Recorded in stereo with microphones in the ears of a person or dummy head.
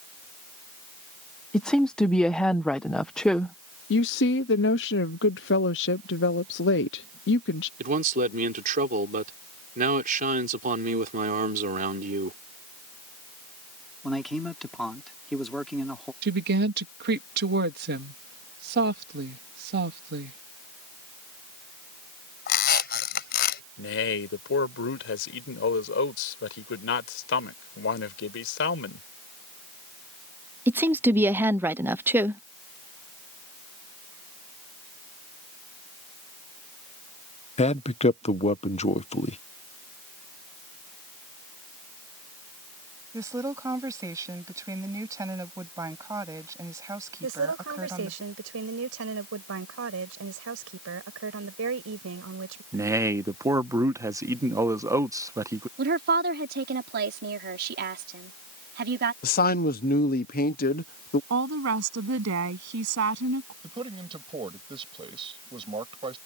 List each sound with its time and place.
1.5 s a woman speaking: 5° left (ahead or behind)
3.9 s a woman speaking: 70° left (ahead or behind)
7.8 s a man speaking: 45° right (ahead or behind)
14.0 s a man speaking: centre (ahead or behind)
16.2 s a woman speaking: 55° right (ahead or behind)
22.5 s a squeak: 55° left (ahead or behind)
23.8 s a man speaking: 75° left (ahead or behind)
30.7 s a woman speaking: 10° right (ahead or behind)
37.6 s a man speaking: 35° left (ahead or behind)
43.1 s a woman speaking: 15° right (ahead or behind)
47.2 s a woman speaking: 85° right
52.7 s a man speaking: 15° right (ahead or behind)
55.8 s a woman speaking: 55° right (ahead or behind)
59.2 s a man speaking: 45° left (ahead or behind)
61.3 s a woman speaking: 75° right (ahead or behind)
63.6 s a man speaking: 25° right (ahead or behind)